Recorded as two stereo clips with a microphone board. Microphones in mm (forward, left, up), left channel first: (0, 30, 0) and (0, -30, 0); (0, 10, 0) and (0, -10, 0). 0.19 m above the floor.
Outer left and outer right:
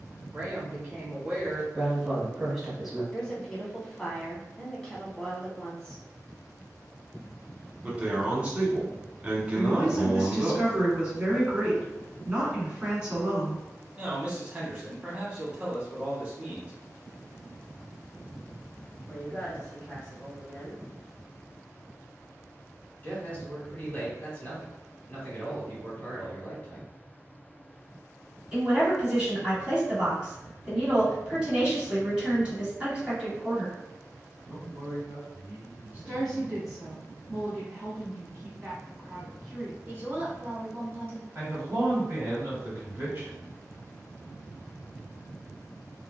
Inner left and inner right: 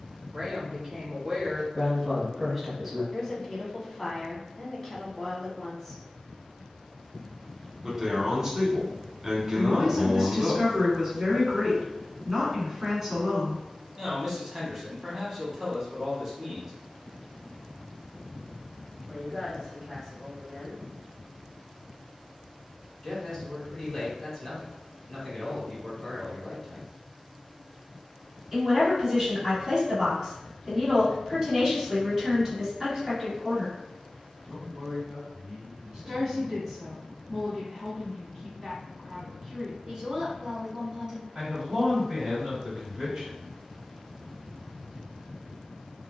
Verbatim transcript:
Graham became aware. Grandfather first took his milk. There's a beautiful fire and the kettle boiled at once. But they are unstable and The noise of this discovery was very great, not in France alone. Now, Missus Henderson, perhaps you'll tell us what all this means. Well, you guys some classical again. Jeff has to work pretty late. That's nothing. Nothing at all if you work hard all your lifetime. In whatever position I placed the box, the needle pertinaciously returned to this unexpected corner. Don't worry about me. Darcy did so, Mulligan helping him keep back the crowd of curious. I have long been of the conviction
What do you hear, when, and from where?
0.3 s a woman speaking: 20° right (ahead or behind), 1.1 m
1.8 s a woman speaking: 5° right (ahead or behind), 1.1 m
3.1 s a woman speaking: 10° left (ahead or behind), 1.2 m
7.8 s a man speaking: 20° right (ahead or behind), 1.3 m
9.5 s a woman speaking: 20° right (ahead or behind), 1.6 m
14.0 s a man speaking: 25° right (ahead or behind), 1.1 m
19.1 s a woman speaking: 5° left (ahead or behind), 1.9 m
23.0 s a man speaking: 30° left (ahead or behind), 1.5 m
28.5 s a woman speaking: 15° right (ahead or behind), 1.8 m
34.5 s a man speaking: 35° right (ahead or behind), 1.5 m
36.1 s a woman speaking: centre (ahead or behind), 1.3 m
39.9 s a woman speaking: 35° right (ahead or behind), 1.4 m
41.4 s a man speaking: 30° right (ahead or behind), 1.6 m